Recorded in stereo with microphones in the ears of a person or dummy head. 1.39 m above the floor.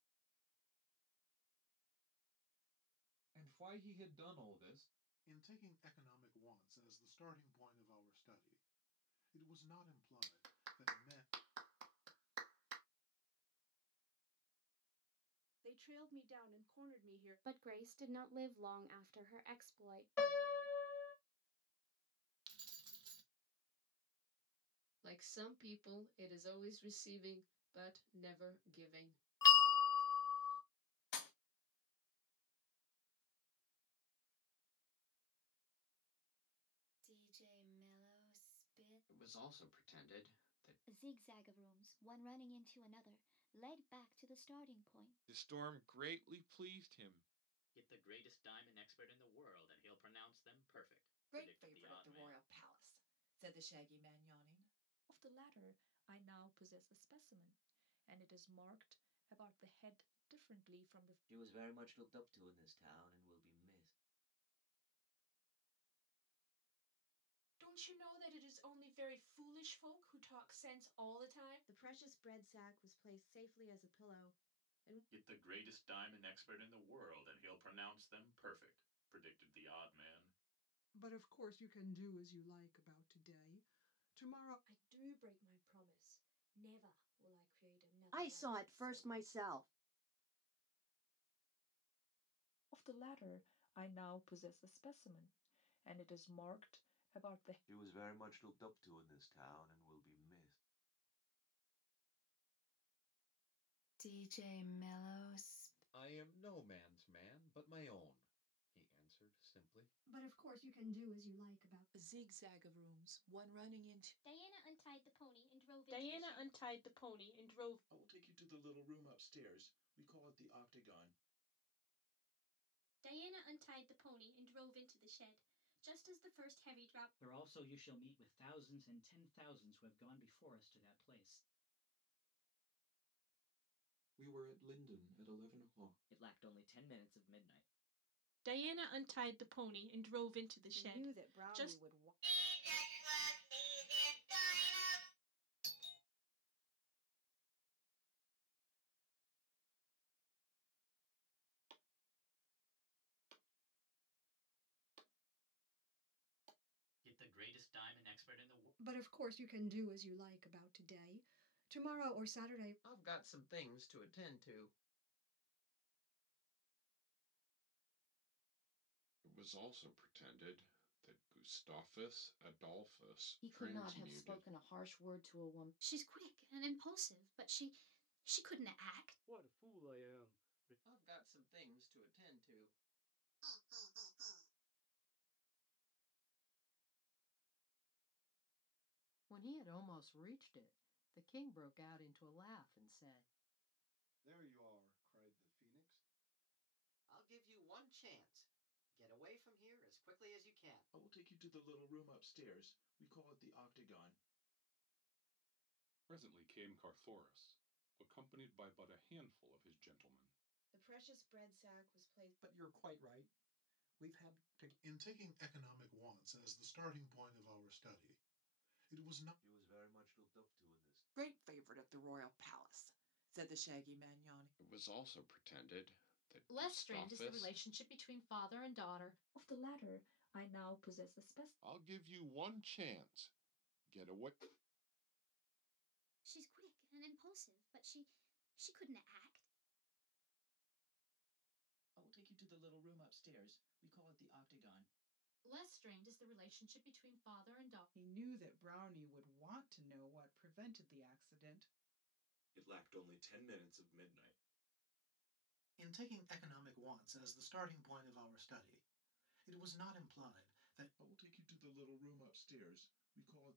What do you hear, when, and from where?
3.4 s a man speaking: 20° right (ahead or behind), 1.7 m
5.3 s a man speaking: 50° left (ahead or behind), 1.2 m
10.2 s a clap: 60° right (ahead or behind), 1.2 m
15.6 s a woman speaking: 80° right, 1.3 m
17.4 s a woman speaking: 55° right (ahead or behind), 0.8 m
20.2 s a piano: 10° left (ahead or behind), 1.1 m
22.5 s keys jangling: 20° right (ahead or behind), 0.8 m
25.0 s a woman speaking: 65° right (ahead or behind), 2.5 m
29.4 s a bell: 20° left (ahead or behind), 0.8 m
31.1 s a pop: 65° left (ahead or behind), 1.4 m
37.0 s a woman speaking: 45° right (ahead or behind), 3 m
39.1 s a man speaking: 65° left (ahead or behind), 1.5 m
40.9 s a woman speaking: 15° left (ahead or behind), 0.9 m
45.3 s a man speaking: 45° right (ahead or behind), 0.6 m
47.8 s a man speaking: 85° left, 1.4 m
51.3 s a woman speaking: 55° right (ahead or behind), 1.9 m
55.1 s a woman speaking: 60° right (ahead or behind), 0.9 m
61.3 s a man speaking: 40° right (ahead or behind), 2.5 m
67.6 s a woman speaking: 70° right (ahead or behind), 3 m
71.7 s a woman speaking: 60° left (ahead or behind), 0.9 m
75.1 s a man speaking: 70° right (ahead or behind), 3 m
80.9 s a woman speaking: 70° left (ahead or behind), 0.8 m
84.7 s a woman speaking: 50° right (ahead or behind), 2.5 m
88.1 s a woman speaking: 20° right (ahead or behind), 0.6 m
92.7 s a woman speaking: 35° left (ahead or behind), 0.9 m
97.7 s a man speaking: 15° left (ahead or behind), 1.2 m
104.0 s a woman speaking: 45° left (ahead or behind), 0.8 m
105.9 s a man speaking: 45° left (ahead or behind), 1.1 m
110.1 s a woman speaking: 55° right (ahead or behind), 2.5 m
111.9 s a woman speaking: 70° right (ahead or behind), 0.8 m
114.2 s a woman speaking: 25° left (ahead or behind), 1.4 m
115.9 s a woman speaking: 20° left (ahead or behind), 1.1 m
117.9 s a man speaking: 70° right (ahead or behind), 2.5 m
123.0 s a woman speaking: 70° right (ahead or behind), 2.5 m
127.2 s a man speaking: 30° left (ahead or behind), 1.8 m
134.2 s a man speaking: 30° right (ahead or behind), 1.5 m
136.1 s a man speaking: 65° left (ahead or behind), 0.7 m
138.4 s a woman speaking: 65° right (ahead or behind), 0.9 m
140.8 s a woman speaking: 45° right (ahead or behind), 0.7 m
142.2 s singing: 65° right (ahead or behind), 3 m
145.6 s a doorbell: 45° right (ahead or behind), 1.0 m
151.7 s chopping: 40° right (ahead or behind), 1.6 m
157.0 s a man speaking: 70° right (ahead or behind), 3.5 m
158.8 s a woman speaking: 50° right (ahead or behind), 0.9 m
162.8 s a woman speaking: 70° left (ahead or behind), 1.4 m
169.2 s a man speaking: 40° right (ahead or behind), 1.0 m
173.4 s a woman speaking: 50° left (ahead or behind), 0.9 m
175.8 s a woman speaking: 70° right (ahead or behind), 1.1 m
179.3 s a man speaking: 10° right (ahead or behind), 0.8 m
180.8 s a woman speaking: 35° right (ahead or behind), 2.5 m
183.4 s laughter: 80° right, 3 m
189.3 s a woman speaking: 20° left (ahead or behind), 0.7 m
194.2 s a man speaking: 40° right (ahead or behind), 3 m
197.1 s a man speaking: 65° right (ahead or behind), 3.5 m
200.9 s a man speaking: 80° left, 1.3 m
206.1 s a man speaking: 30° right (ahead or behind), 1.3 m
210.7 s a woman speaking: 45° right (ahead or behind), 2.5 m
212.4 s a man speaking: 80° right, 1.4 m
214.8 s a man speaking: 45° right (ahead or behind), 2.5 m
219.4 s a man speaking: 80° right, 2.0 m
221.2 s a woman speaking: 75° right (ahead or behind), 0.8 m
224.6 s a man speaking: 55° left (ahead or behind), 0.7 m
226.5 s a woman speaking: 75° left (ahead or behind), 1.5 m
229.3 s a woman speaking: 70° left (ahead or behind), 1.5 m
231.6 s a man speaking: 30° right (ahead or behind), 0.6 m
234.4 s a whoosh: 45° left (ahead or behind), 2 m
236.2 s a woman speaking: 60° right (ahead or behind), 0.7 m
242.0 s a man speaking: 55° right (ahead or behind), 2.5 m
245.4 s a woman speaking: 70° right (ahead or behind), 2.5 m
247.9 s a woman speaking: 45° right (ahead or behind), 0.9 m
252.6 s a man speaking: 60° right (ahead or behind), 3 m
255.8 s a man speaking: 80° right, 2 m
261.0 s a man speaking: 75° right (ahead or behind), 3 m